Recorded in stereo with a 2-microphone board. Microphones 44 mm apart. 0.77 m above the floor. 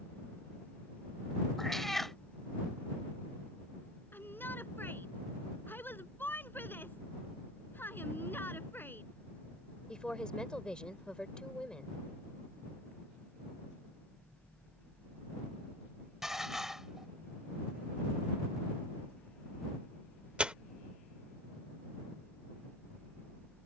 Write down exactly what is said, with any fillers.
I'm not afraid. I was born for this. I am not afraid. Before his mental vision hovered two women.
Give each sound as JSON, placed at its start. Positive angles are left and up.
{"t": 1.6, "sound": "a cat meowing", "side_deg": 10}
{"t": 4.1, "sound": "a shout", "side_deg": 50}
{"t": 9.9, "sound": "a woman speaking", "side_deg": 20}
{"t": 16.2, "sound": "dishes clattering", "side_deg": -5}
{"t": 20.4, "sound": "tearing paper", "side_deg": -20}